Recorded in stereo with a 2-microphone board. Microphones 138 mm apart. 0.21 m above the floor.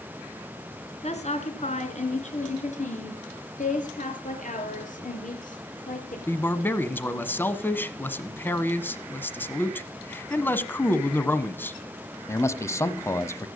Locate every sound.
1.0 s a woman speaking: 50° left (ahead or behind), 2.5 m; by 6.2 s 65° left (ahead or behind), 5.5 m
6.3 s a man speaking: 15° left (ahead or behind), 1.3 m
12.3 s a man speaking: 20° left (ahead or behind), 1.0 m